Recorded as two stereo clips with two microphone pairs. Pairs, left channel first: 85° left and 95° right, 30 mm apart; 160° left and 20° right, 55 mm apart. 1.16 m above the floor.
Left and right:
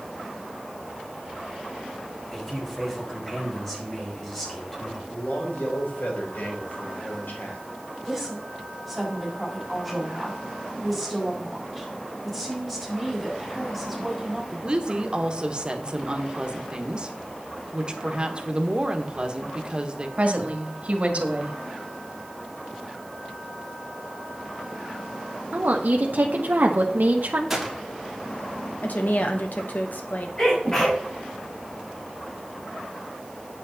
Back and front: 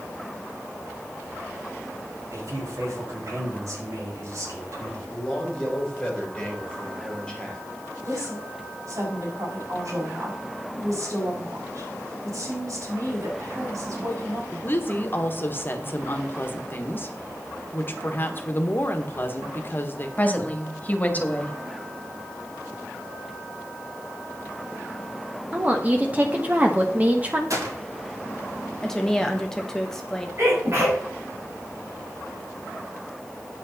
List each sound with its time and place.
2.3 s a man speaking: 10° left, 5.5 m
5.1 s a man speaking: 90° left, 4 m
8.0 s a woman speaking: straight ahead, 6 m
14.5 s a woman speaking: 150° right, 1.4 m
20.2 s a woman speaking: 135° right, 1.6 m
25.5 s a woman speaking: 80° right, 1.1 m
27.5 s a gunshot: 10° right, 3.5 m
28.8 s a woman speaking: 80° left, 1.2 m
30.4 s a sneeze: 20° left, 6 m